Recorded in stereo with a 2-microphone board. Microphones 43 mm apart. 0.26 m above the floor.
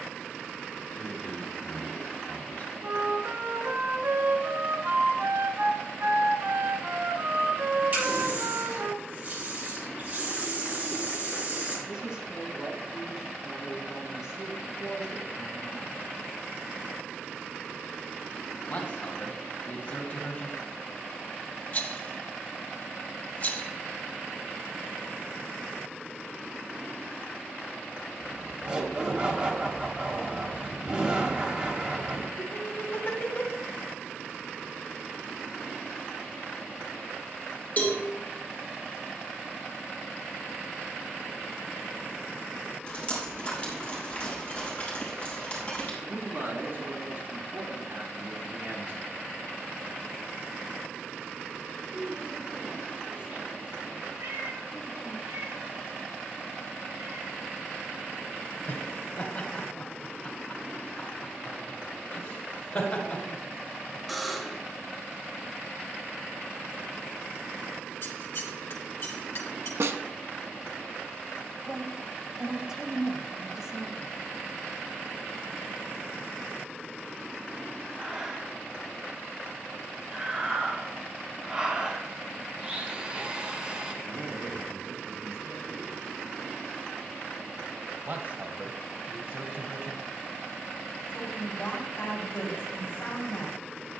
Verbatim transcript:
This was carried out each hour while asleep was the common practice. Once, however, he observed her gently. He was, or the most important passenger, began to speak. He was a boy of six. His name was Well, and I'll tell you more when I've decided. More if you look at him steadily. Once, however, he observed to her gently. Talking black bag goods and selling off.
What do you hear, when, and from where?
0.9 s a man speaking: 45° left (ahead or behind), 3 m
2.8 s a flute: 65° right (ahead or behind), 1.9 m
7.9 s a running tap: 40° right (ahead or behind), 5 m
11.9 s a woman speaking: 15° right (ahead or behind), 4.5 m
18.7 s a man speaking: 45° left (ahead or behind), 2 m
21.7 s a rattle: 40° left (ahead or behind), 1.0 m
28.2 s laughter: 20° right (ahead or behind), 1.4 m
32.4 s laughter: 50° left (ahead or behind), 2.0 m
37.8 s a cowbell: 40° left (ahead or behind), 3 m
42.9 s dripping: 25° left (ahead or behind), 3.5 m
46.0 s a man speaking: 50° right (ahead or behind), 4 m
51.9 s a woman speaking: 25° right (ahead or behind), 3.5 m
54.2 s a cat meowing: 80° right, 2.5 m
58.7 s laughter: 35° left (ahead or behind), 1.4 m
64.1 s a buzzer: centre (ahead or behind), 0.9 m
68.0 s scissors: 60° left (ahead or behind), 1.7 m
69.8 s a snare drum: 70° right (ahead or behind), 0.6 m
71.7 s a woman speaking: 15° right (ahead or behind), 1.1 m
78.0 s breathing: 20° right (ahead or behind), 1.4 m
82.6 s a blender: 25° right (ahead or behind), 1.1 m
84.0 s a man speaking: 70° right (ahead or behind), 3.5 m
88.0 s a man speaking: 45° right (ahead or behind), 1.5 m
91.1 s a woman speaking: 50° left (ahead or behind), 1.9 m